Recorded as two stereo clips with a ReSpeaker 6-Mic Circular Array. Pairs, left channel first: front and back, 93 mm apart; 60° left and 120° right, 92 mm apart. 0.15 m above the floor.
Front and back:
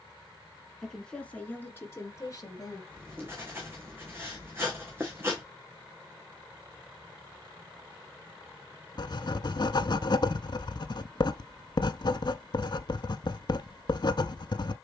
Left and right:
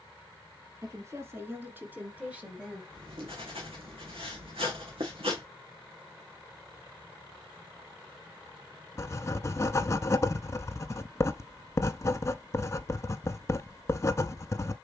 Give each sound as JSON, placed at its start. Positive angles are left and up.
{"t": 0.8, "sound": "a woman speaking", "azimuth_deg": -85, "distance_m": 1.9}
{"t": 2.9, "sound": "writing", "azimuth_deg": -115, "distance_m": 3.0}
{"t": 9.0, "sound": "writing", "azimuth_deg": 10, "distance_m": 0.6}